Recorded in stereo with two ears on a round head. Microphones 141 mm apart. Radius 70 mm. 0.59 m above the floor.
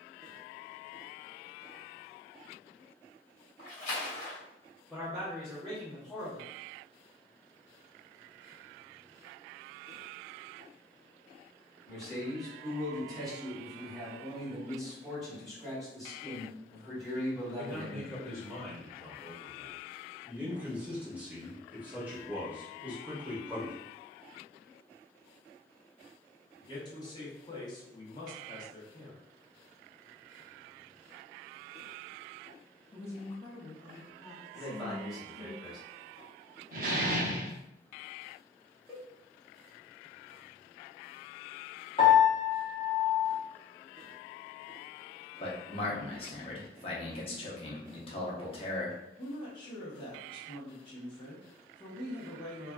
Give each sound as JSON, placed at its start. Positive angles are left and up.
{"t": 3.6, "sound": "a splash", "side_deg": 45, "distance_m": 1.7}
{"t": 4.9, "sound": "a man speaking", "side_deg": 5, "distance_m": 1.1}
{"t": 11.9, "sound": "a man speaking", "side_deg": 0, "distance_m": 1.6}
{"t": 17.6, "sound": "a man speaking", "side_deg": 5, "distance_m": 1.7}
{"t": 20.2, "sound": "a man speaking", "side_deg": -10, "distance_m": 0.9}
{"t": 26.6, "sound": "a man speaking", "side_deg": 25, "distance_m": 0.9}
{"t": 32.9, "sound": "a woman speaking", "side_deg": 20, "distance_m": 0.6}
{"t": 34.5, "sound": "a man speaking", "side_deg": 0, "distance_m": 1.4}
{"t": 36.7, "sound": "a door slam", "side_deg": -60, "distance_m": 0.6}
{"t": 38.9, "sound": "a cowbell", "side_deg": -5, "distance_m": 0.7}
{"t": 42.0, "sound": "a piano", "side_deg": 30, "distance_m": 0.8}
{"t": 45.4, "sound": "a man speaking", "side_deg": 35, "distance_m": 0.7}
{"t": 49.2, "sound": "a woman speaking", "side_deg": 30, "distance_m": 0.8}